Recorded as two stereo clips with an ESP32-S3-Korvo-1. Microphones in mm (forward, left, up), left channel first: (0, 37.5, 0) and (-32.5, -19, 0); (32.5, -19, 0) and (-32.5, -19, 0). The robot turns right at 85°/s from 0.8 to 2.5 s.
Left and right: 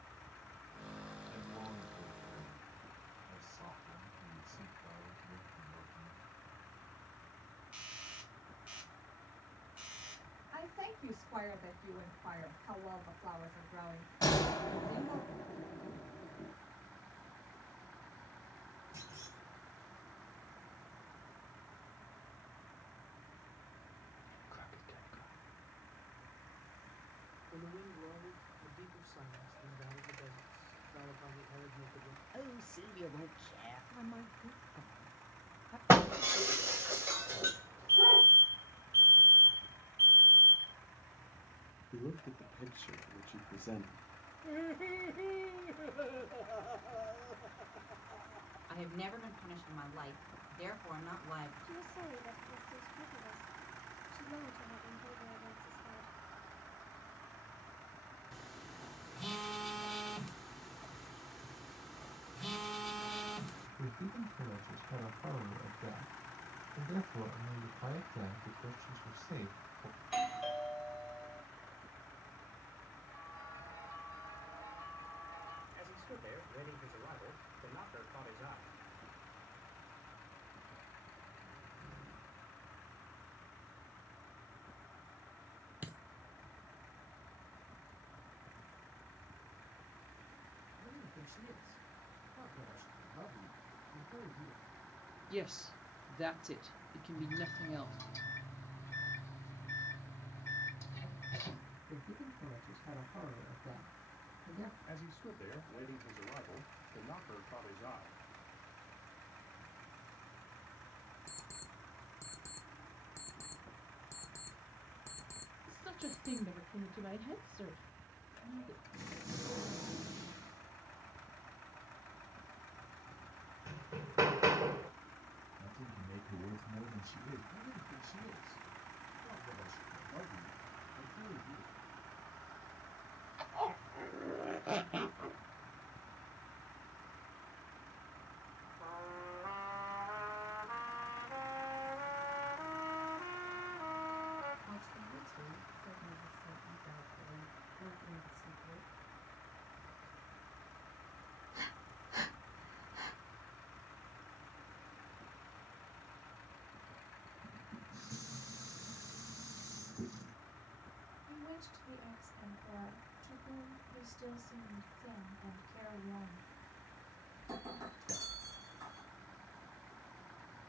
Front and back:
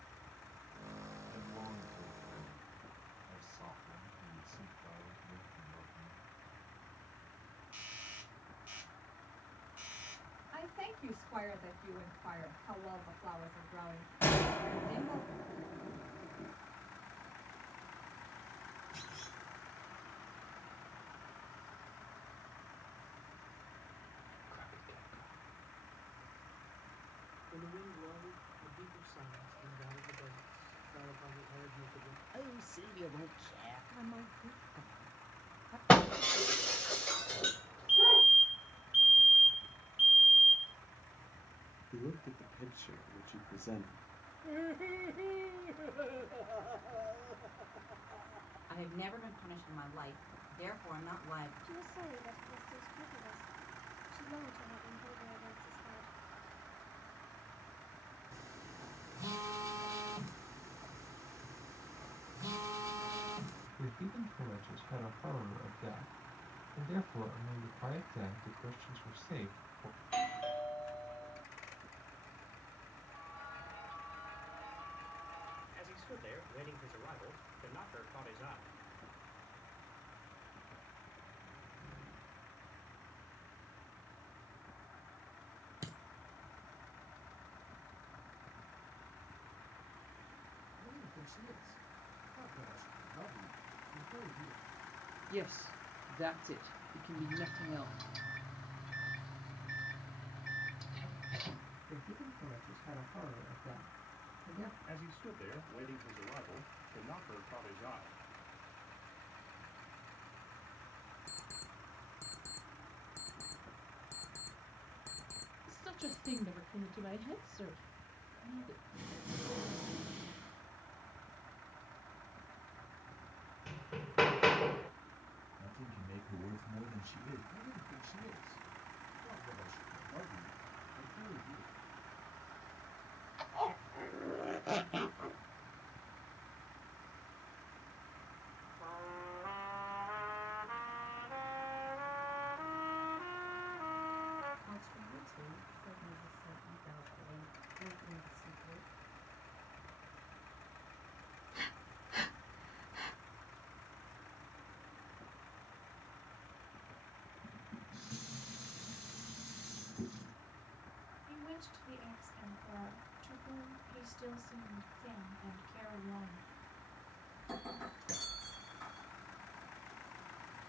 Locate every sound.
1.3 s a man speaking: 150° left, 3 m; by 6.2 s 105° right, 3 m
7.7 s a doorbell: 160° right, 1.1 m
10.5 s a woman speaking: 110° right, 3.5 m
14.2 s a gunshot: 55° left, 0.9 m
18.9 s a clunk: 90° right, 2 m
24.2 s whispering: 40° left, 1.5 m
27.5 s a man speaking: 140° right, 1.4 m
32.3 s a man speaking: 115° left, 0.7 m
33.9 s a woman speaking: 120° left, 0.7 m
35.9 s breaking glass: 75° right, 1.5 m
37.9 s a fire alarm: 100° right, 2.5 m
41.9 s a man speaking: 25° left, 1.0 m
44.4 s laughter: 125° left, 0.9 m
48.7 s a woman speaking: 15° right, 1.4 m
51.6 s a woman speaking: 120° left, 1.1 m
58.3 s a phone buzzing: 150° left, 0.8 m
63.8 s a man speaking: 115° right, 2.5 m
70.0 s a doorbell: 45° right, 1.6 m
73.1 s a bell: 120° right, 3 m
75.8 s a man speaking: 95° right, 1.9 m
81.4 s a cupboard door: 115° right, 3 m
85.8 s a dropped coin: 175° right, 0.9 m
90.8 s a man speaking: 160° right, 1.4 m
95.3 s a woman speaking: 165° left, 0.8 m
97.2 s a microwave: 95° left, 1.4 m
101.9 s a man speaking: 130° right, 3 m
104.9 s a man speaking: 60° left, 1.0 m
111.3 s an alarm clock: 35° left, 0.7 m
115.7 s a woman speaking: 110° right, 0.9 m
118.9 s an explosion: 110° right, 1.7 m
123.7 s hammering: 90° right, 0.6 m
125.6 s a man speaking: 135° right, 2 m
127.5 s a man speaking: 135° right, 2.5 m
133.4 s a zipper: 95° right, 0.5 m
138.8 s a trumpet: 130° right, 1.7 m
144.7 s a woman speaking: 145° right, 1.9 m
151.5 s breathing: 100° right, 1.8 m
157.4 s dishes clattering: 100° right, 2.5 m
161.3 s a woman speaking: 100° right, 4 m
167.4 s breaking glass: 95° right, 3 m